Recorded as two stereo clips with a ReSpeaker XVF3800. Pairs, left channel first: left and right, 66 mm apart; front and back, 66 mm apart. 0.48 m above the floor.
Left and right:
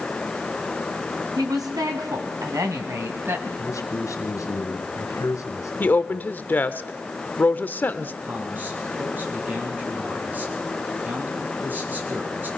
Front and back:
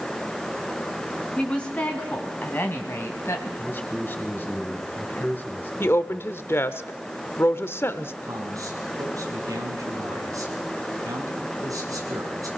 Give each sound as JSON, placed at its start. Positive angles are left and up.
{"t": 1.4, "sound": "a woman speaking", "azimuth_deg": -75, "distance_m": 4.0}
{"t": 3.6, "sound": "a man speaking", "azimuth_deg": 55, "distance_m": 3.5}
{"t": 5.8, "sound": "a woman speaking", "azimuth_deg": 35, "distance_m": 1.0}
{"t": 8.2, "sound": "a man speaking", "azimuth_deg": -150, "distance_m": 5.5}